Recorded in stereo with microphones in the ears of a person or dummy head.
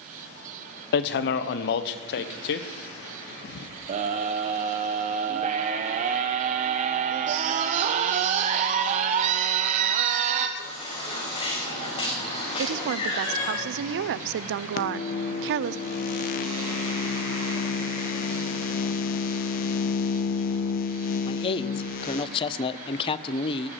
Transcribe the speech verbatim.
Sledgehammer on mulch, take two. It is one of the best houses in Europe, said Danglars, carelessly. On A's, Colonel Chestnut and Captain Lee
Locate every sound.
0.9 s hammering: 65° left (ahead or behind), 1.0 m
3.9 s a scream: 35° right (ahead or behind), 1.0 m
10.6 s a baby crying: 35° left (ahead or behind), 4.5 m
12.6 s a woman speaking: 60° right (ahead or behind), 0.6 m
14.8 s a microwave: 50° left (ahead or behind), 0.7 m
21.2 s a man speaking: 35° left (ahead or behind), 0.6 m